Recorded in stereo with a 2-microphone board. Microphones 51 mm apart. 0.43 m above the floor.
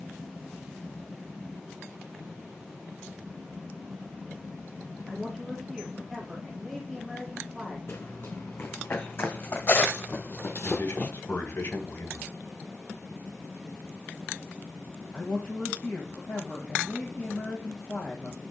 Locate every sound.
5.1 s a man speaking: 5° left (ahead or behind), 4.5 m
7.9 s running footsteps: 55° left (ahead or behind), 2 m; by 11.1 s 30° left (ahead or behind), 0.6 m
10.6 s a man speaking: 60° left (ahead or behind), 2 m
15.1 s a man speaking: 45° left (ahead or behind), 1.8 m